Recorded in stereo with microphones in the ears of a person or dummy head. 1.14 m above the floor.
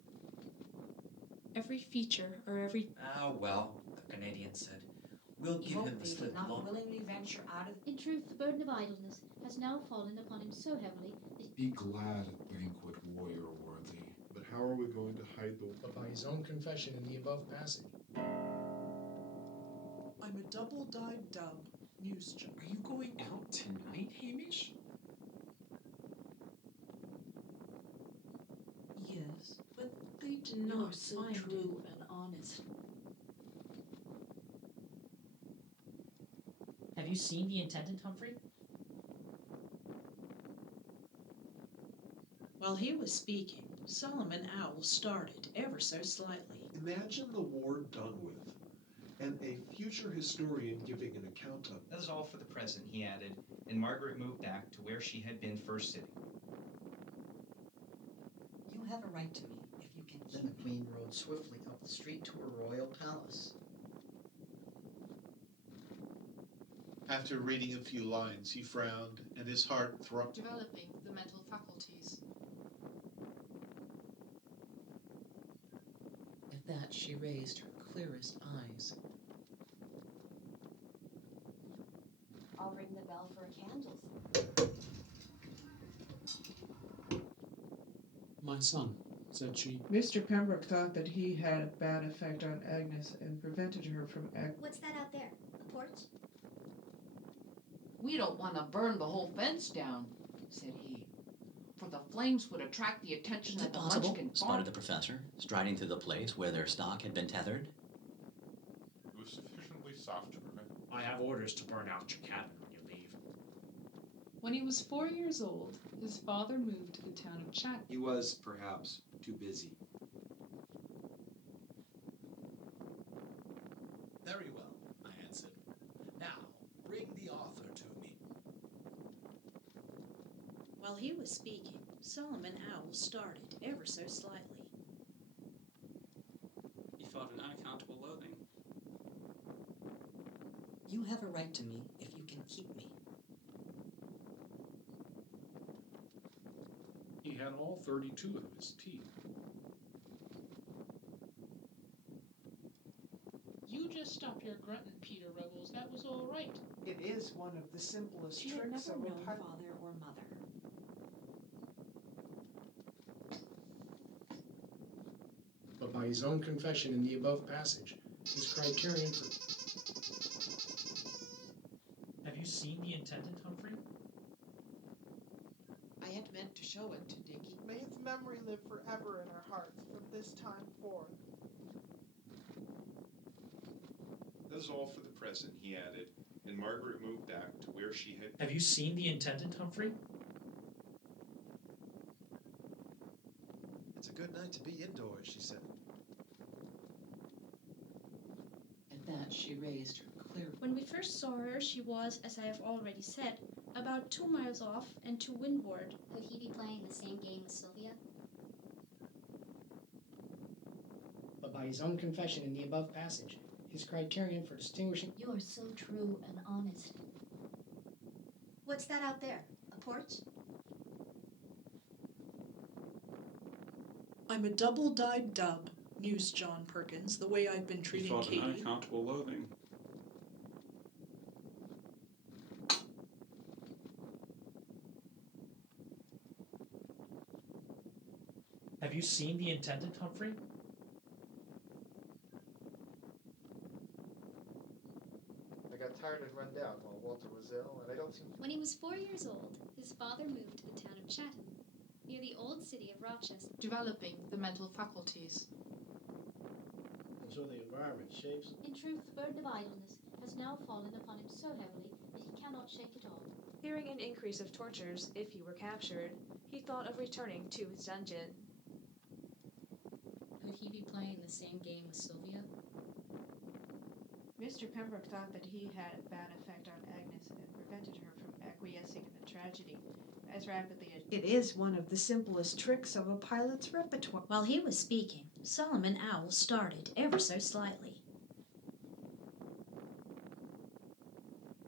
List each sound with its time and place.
1.6 s a woman speaking: 35° left (ahead or behind), 0.7 m
3.0 s a man speaking: 65° left (ahead or behind), 1.5 m
5.6 s a woman speaking: 60° left (ahead or behind), 1.5 m
7.9 s a woman speaking: 60° right (ahead or behind), 0.6 m
11.6 s a man speaking: 50° left (ahead or behind), 1.4 m
14.3 s a man speaking: 50° right (ahead or behind), 0.7 m
15.8 s a man speaking: 25° left (ahead or behind), 1.2 m
18.1 s a piano: 70° right (ahead or behind), 0.9 m
20.2 s a woman speaking: 20° right (ahead or behind), 0.7 m
22.6 s a woman speaking: 50° left (ahead or behind), 0.8 m
29.0 s a woman speaking: 65° left (ahead or behind), 1.7 m
30.7 s a woman speaking: 40° left (ahead or behind), 1.1 m
37.0 s a man speaking: 20° right (ahead or behind), 0.9 m
42.6 s a woman speaking: 55° left (ahead or behind), 0.9 m
46.7 s a man speaking: 25° right (ahead or behind), 0.9 m
51.9 s a man speaking: 45° left (ahead or behind), 1.1 m
58.7 s a man speaking: 10° right (ahead or behind), 1.8 m
60.3 s a man speaking: 65° left (ahead or behind), 1.4 m
67.1 s a man speaking: 25° right (ahead or behind), 1.2 m
70.3 s a woman speaking: 75° left (ahead or behind), 1.4 m
76.5 s a woman speaking: 45° right (ahead or behind), 0.7 m
82.6 s a woman speaking: 20° left (ahead or behind), 1.3 m
84.2 s tapping: 15° right (ahead or behind), 1.8 m
88.4 s a man speaking: 30° right (ahead or behind), 0.6 m
89.9 s a woman speaking: 50° left (ahead or behind), 0.6 m
94.6 s a woman speaking: 60° left (ahead or behind), 1.1 m
98.0 s a woman speaking: 5° left (ahead or behind), 0.8 m
103.6 s a man speaking: 25° right (ahead or behind), 0.6 m
109.1 s a man speaking: 5° left (ahead or behind), 0.9 m
110.9 s a man speaking: 55° left (ahead or behind), 0.9 m
114.4 s a woman speaking: 25° left (ahead or behind), 0.8 m
117.9 s a man speaking: 5° right (ahead or behind), 1.9 m
124.2 s a man speaking: 55° right (ahead or behind), 0.8 m
130.8 s a woman speaking: 35° right (ahead or behind), 0.5 m
137.0 s a man speaking: 40° right (ahead or behind), 0.8 m
140.9 s a man speaking: 30° left (ahead or behind), 0.7 m
147.2 s a man speaking: 75° left (ahead or behind), 0.8 m
153.7 s a woman speaking: 40° left (ahead or behind), 0.8 m
156.8 s a woman speaking: 20° left (ahead or behind), 1.3 m
158.4 s a woman speaking: 20° right (ahead or behind), 0.6 m
163.3 s a squeak: 25° right (ahead or behind), 0.7 m
165.8 s a man speaking: 65° right (ahead or behind), 1.4 m
168.2 s a squeak: 50° right (ahead or behind), 0.9 m
172.2 s a man speaking: 75° left (ahead or behind), 1.7 m
176.0 s a woman speaking: 50° left (ahead or behind), 0.8 m
177.6 s a woman speaking: 25° right (ahead or behind), 0.5 m
184.5 s a man speaking: 30° right (ahead or behind), 0.9 m
188.4 s a man speaking: 45° left (ahead or behind), 0.9 m
194.0 s a man speaking: 75° right (ahead or behind), 0.6 m
198.9 s a woman speaking: 15° right (ahead or behind), 1.5 m
200.6 s a woman speaking: 65° left (ahead or behind), 0.8 m
206.1 s a woman speaking: 80° left, 1.4 m
211.4 s a man speaking: 40° left (ahead or behind), 0.7 m
215.2 s a woman speaking: 10° right (ahead or behind), 1.7 m
218.7 s a woman speaking: 20° right (ahead or behind), 1.7 m
224.3 s a woman speaking: 45° right (ahead or behind), 0.6 m
227.9 s a man speaking: 30° right (ahead or behind), 0.7 m
232.7 s breaking glass: 30° left (ahead or behind), 1.0 m
238.8 s a man speaking: 10° right (ahead or behind), 0.8 m
245.7 s a man speaking: 20° left (ahead or behind), 0.9 m
248.4 s a woman speaking: 30° right (ahead or behind), 0.6 m
253.6 s a woman speaking: 10° left (ahead or behind), 0.7 m
257.2 s a man speaking: 65° left (ahead or behind), 1.7 m
258.6 s a woman speaking: 30° left (ahead or behind), 1.0 m
263.6 s a woman speaking: centre (ahead or behind), 0.5 m
270.4 s a woman speaking: 55° left (ahead or behind), 0.8 m
274.4 s a woman speaking: centre (ahead or behind), 0.9 m
281.1 s a woman speaking: 75° left (ahead or behind), 0.6 m
284.3 s a woman speaking: 85° left, 0.7 m
287.1 s a thud: 60° right (ahead or behind), 1.3 m